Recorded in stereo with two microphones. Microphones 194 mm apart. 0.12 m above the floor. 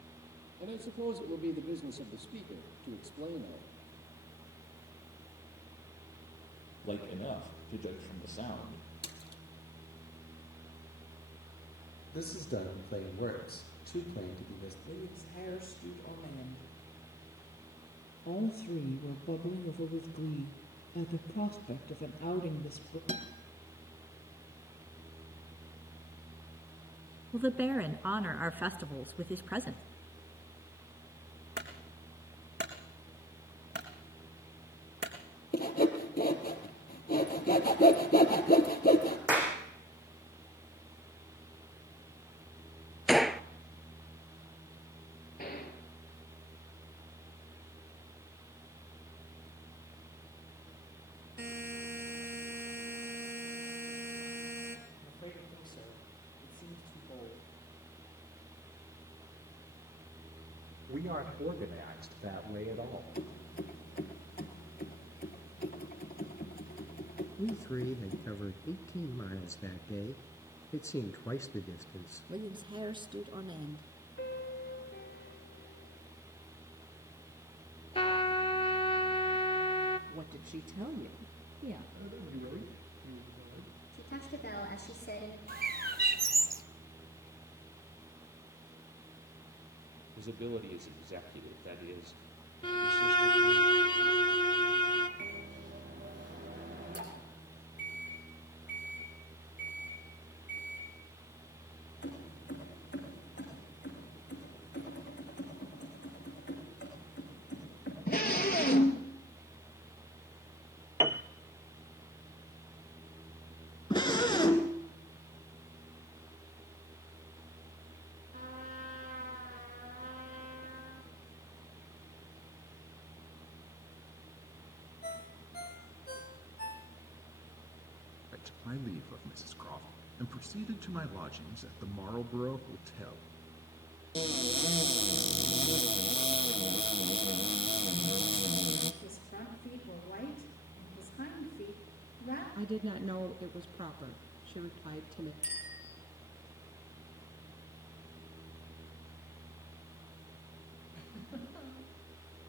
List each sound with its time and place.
0.6 s a man speaking: 55° right (ahead or behind), 3.5 m
6.8 s a man speaking: 45° left (ahead or behind), 5 m
9.0 s a splash: 70° left (ahead or behind), 1.7 m
12.1 s a man speaking: 55° left (ahead or behind), 4 m
14.8 s a woman speaking: 55° left (ahead or behind), 6 m
18.2 s a woman speaking: 60° left (ahead or behind), 2.5 m
23.1 s a guitar: 40° right (ahead or behind), 1.9 m
27.3 s a woman speaking: 10° right (ahead or behind), 1.4 m
31.6 s a clunk: 65° right (ahead or behind), 3.5 m
35.5 s sawing: 55° left (ahead or behind), 2.5 m
39.3 s a clap: 10° right (ahead or behind), 6.5 m
43.1 s a gunshot: centre (ahead or behind), 0.8 m
45.4 s a gunshot: 55° left (ahead or behind), 2.5 m
51.4 s a buzzer: 60° right (ahead or behind), 3 m
55.0 s a man speaking: 25° left (ahead or behind), 7 m
60.9 s a man speaking: 60° right (ahead or behind), 5 m
63.1 s keys jangling: 55° left (ahead or behind), 2 m
67.4 s a man speaking: 15° left (ahead or behind), 1.6 m
72.3 s a woman speaking: 25° right (ahead or behind), 1.5 m
74.2 s a piano: 85° left, 3.5 m
78.0 s a trumpet: 30° left (ahead or behind), 0.9 m
80.1 s a woman speaking: 50° right (ahead or behind), 2.0 m
81.9 s a man speaking: 80° right, 7.5 m
83.9 s a woman speaking: 60° left (ahead or behind), 6.5 m
85.5 s a bird: 60° right (ahead or behind), 0.8 m
90.2 s a man speaking: 65° right (ahead or behind), 3.5 m
92.6 s a violin: 25° left (ahead or behind), 1.4 m
95.2 s a microwave: 75° right (ahead or behind), 6 m
102.0 s keys jangling: 75° left (ahead or behind), 7.5 m
108.1 s a scream: 60° left (ahead or behind), 2.5 m
111.0 s a piano: 15° right (ahead or behind), 1.0 m
113.9 s a scream: 25° left (ahead or behind), 1.4 m
118.3 s a trumpet: 45° right (ahead or behind), 4 m
125.0 s a ringtone: 55° left (ahead or behind), 3 m
128.3 s a man speaking: 15° right (ahead or behind), 1.7 m
134.2 s a cupboard door: 30° left (ahead or behind), 1.4 m
139.0 s a woman speaking: 55° left (ahead or behind), 8 m
142.6 s a woman speaking: 30° right (ahead or behind), 1.3 m
145.4 s a bicycle bell: 20° right (ahead or behind), 7.5 m
150.9 s a giggle: 10° left (ahead or behind), 7 m